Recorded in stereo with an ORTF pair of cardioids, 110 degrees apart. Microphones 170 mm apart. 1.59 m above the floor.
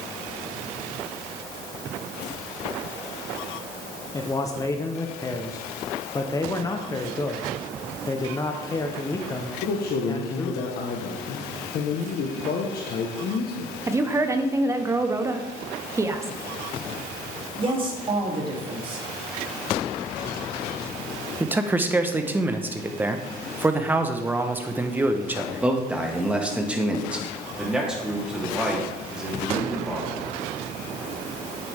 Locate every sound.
4.1 s a man speaking: 20° left, 1.0 m
9.6 s a man speaking: 65° left, 1.4 m
13.9 s a woman speaking: 15° right, 1.2 m
17.6 s a man speaking: 30° right, 3 m
21.4 s a man speaking: 10° right, 1.2 m
25.6 s a man speaking: 5° right, 2 m
27.6 s a man speaking: 5° right, 3.5 m